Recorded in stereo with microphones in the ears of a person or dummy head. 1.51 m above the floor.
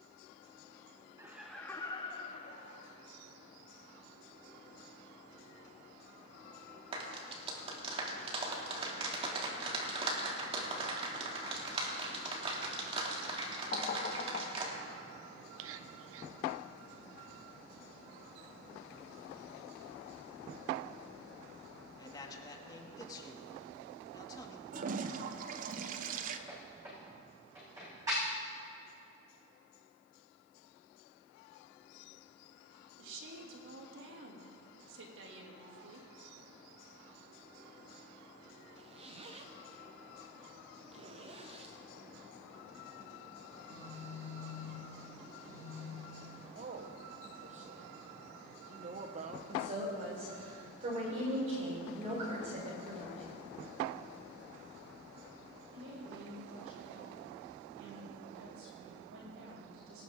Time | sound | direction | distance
1.2 | laughter | 15° right (ahead or behind) | 0.7 m
6.9 | a clap | 35° right (ahead or behind) | 3 m
13.7 | knocking | 50° left (ahead or behind) | 1.7 m
15.6 | whispering | 85° right | 0.8 m
22.0 | a man speaking | 20° left (ahead or behind) | 2.5 m
24.7 | a toilet flushing | 50° right (ahead or behind) | 1.0 m
26.5 | a squeak | 15° right (ahead or behind) | 6.5 m
33.0 | a woman speaking | 75° right (ahead or behind) | 3 m
38.8 | a zipper | 30° right (ahead or behind) | 1.2 m
43.5 | a phone buzzing | 75° right (ahead or behind) | 2.5 m
46.5 | a man speaking | 40° right (ahead or behind) | 1.4 m
49.5 | a woman speaking | 40° right (ahead or behind) | 6.5 m
55.7 | a woman speaking | 80° right | 6.5 m